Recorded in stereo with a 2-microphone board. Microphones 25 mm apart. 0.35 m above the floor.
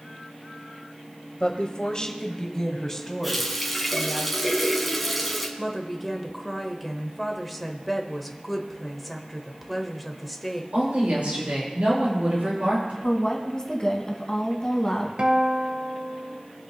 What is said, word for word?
But before she could begin her story, Mother began to cry again, and Father said bed was a good place after the pleasures of the state. Only yesterday, no one would have remarked. For what was the good of all their love?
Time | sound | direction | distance
1.4 | a woman speaking | 45° left (ahead or behind) | 1.6 m
3.2 | a running tap | centre (ahead or behind) | 1.8 m
5.6 | a woman speaking | centre (ahead or behind) | 1.2 m
10.7 | a woman speaking | 80° right | 6 m
13.0 | a woman speaking | 30° left (ahead or behind) | 2.5 m
15.2 | a guitar | 45° right (ahead or behind) | 0.9 m